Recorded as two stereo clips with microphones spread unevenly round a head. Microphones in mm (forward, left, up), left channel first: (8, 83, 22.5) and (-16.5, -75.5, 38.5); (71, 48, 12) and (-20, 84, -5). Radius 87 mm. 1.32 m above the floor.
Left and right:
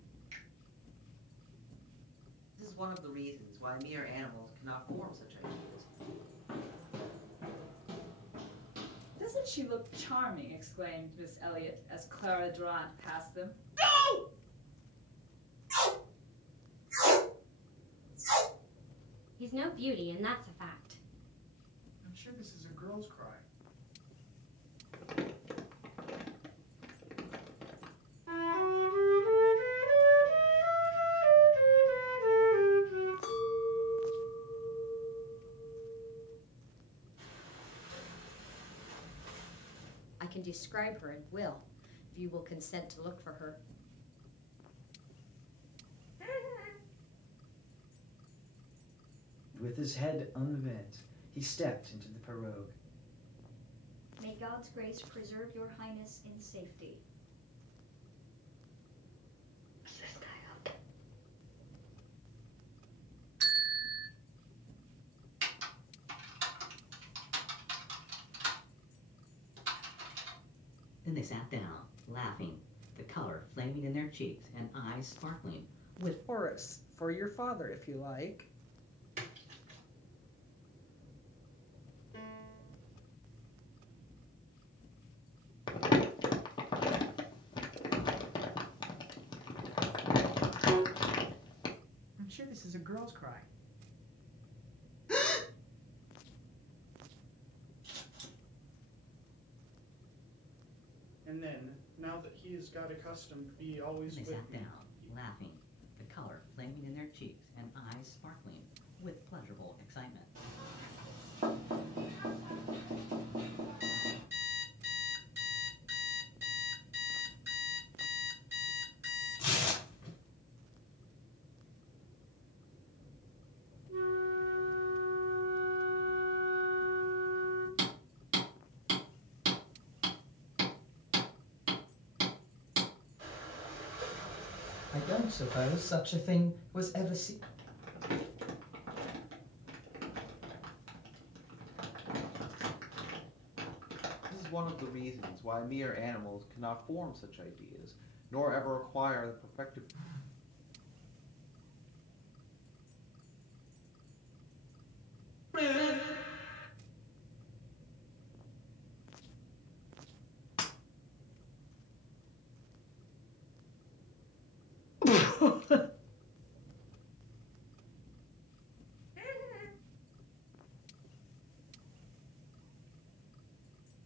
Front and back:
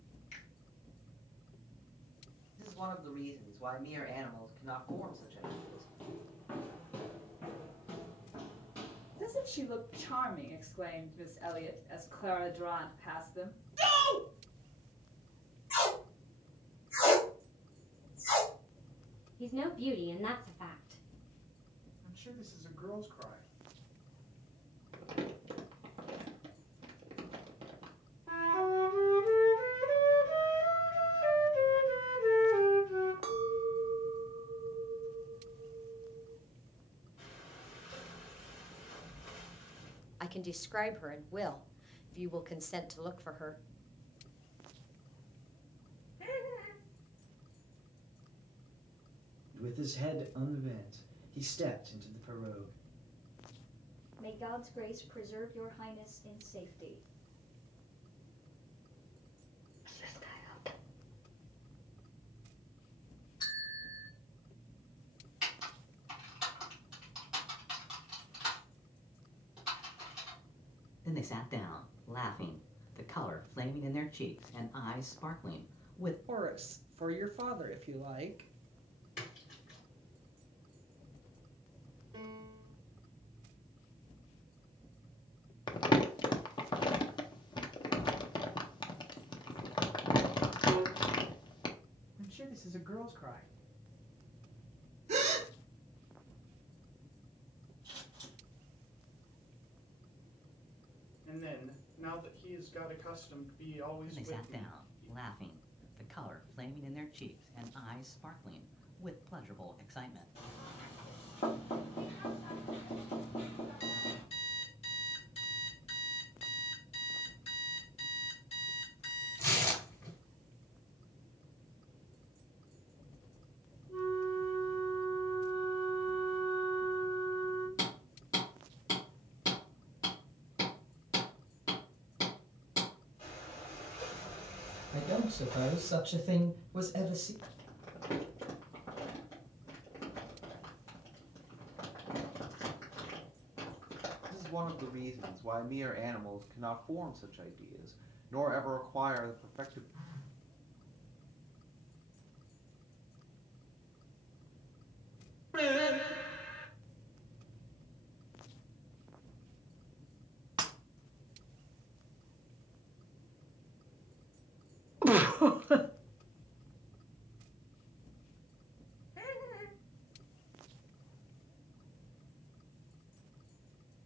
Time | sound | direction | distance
0.3 | a finger snap | 45° right | 1.9 m
2.6 | a man speaking | 90° right | 1.8 m
4.9 | footsteps | 35° left | 1.7 m
9.2 | a woman speaking | 75° right | 2.5 m
13.8 | a shout | straight behind | 1.0 m
15.7 | tape being pulled | 55° right | 1.3 m
19.4 | a woman speaking | 85° right | 1.4 m
22.0 | a man speaking | 115° right | 2.0 m
24.9 | crumpling | 175° left | 0.8 m
28.3 | a flute | 110° right | 2.0 m
33.2 | a clink | 135° left | 0.5 m
37.2 | breathing | 65° right | 2.5 m
40.2 | a woman speaking | 70° left | 0.7 m
46.2 | laughter | 5° left | 0.8 m
49.5 | a man speaking | 165° left | 0.9 m
54.2 | a woman speaking | 100° right | 1.7 m
59.9 | whispering | 95° right | 2.5 m
63.4 | a bell | 85° right | 0.6 m
65.4 | typing on a keyboard | 110° right | 1.8 m
71.0 | a man speaking | 35° left | 1.5 m
76.3 | a woman speaking | 150° left | 0.7 m
79.2 | a splash | 55° right | 3 m
82.1 | a piano | 140° left | 1.0 m
85.7 | crumpling | 25° left | 0.8 m
90.7 | a piano | 170° right | 0.5 m
92.2 | a man speaking | 115° right | 0.6 m
95.1 | a gasp | 165° left | 0.5 m
97.8 | scissors | 125° right | 1.8 m
101.2 | a man speaking | 75° right | 2.5 m
104.1 | a man speaking | 70° left | 0.9 m
110.3 | knocking | 55° right | 1.7 m
113.8 | an alarm clock | 25° right | 1.8 m
119.4 | tearing paper | 20° left | 1.8 m
123.9 | a flute | 75° right | 1.8 m
127.8 | hammering | 95° right | 2 m
133.2 | breathing | 75° right | 2.5 m
134.9 | a man speaking | 160° left | 1.3 m
137.4 | crumpling | 95° right | 1.6 m
144.3 | a man speaking | 125° left | 0.6 m
149.9 | a phone buzzing | 115° right | 2.0 m
155.5 | singing | 40° left | 1.2 m
160.6 | breaking glass | 130° left | 0.6 m
165.0 | a giggle | 100° left | 0.6 m
169.2 | laughter | 35° left | 0.9 m